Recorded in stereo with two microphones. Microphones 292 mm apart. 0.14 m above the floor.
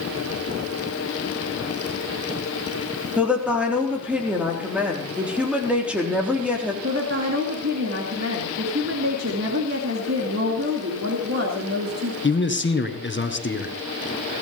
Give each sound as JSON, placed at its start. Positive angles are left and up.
{"t": 3.2, "sound": "a woman speaking", "side_deg": -5, "distance_m": 4.0}
{"t": 6.8, "sound": "a woman speaking", "side_deg": -50, "distance_m": 2.5}
{"t": 12.2, "sound": "a man speaking", "side_deg": 35, "distance_m": 1.6}